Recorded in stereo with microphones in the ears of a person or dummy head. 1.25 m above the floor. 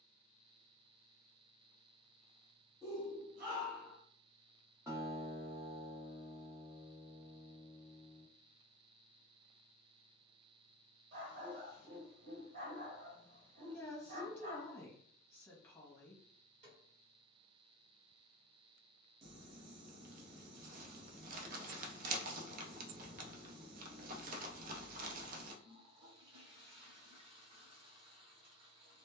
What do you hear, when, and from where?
2.8 s a shout: 15° right (ahead or behind), 0.7 m; by 4.0 s 50° right (ahead or behind), 0.7 m
4.9 s a guitar: 20° right (ahead or behind), 0.8 m
11.1 s a dog barking: 50° right (ahead or behind), 1.4 m
13.7 s a woman speaking: 15° left (ahead or behind), 1.2 m
16.6 s a snare drum: 40° right (ahead or behind), 1.3 m
19.2 s crumpling: 50° right (ahead or behind), 0.6 m
25.6 s a toilet flushing: 30° right (ahead or behind), 0.7 m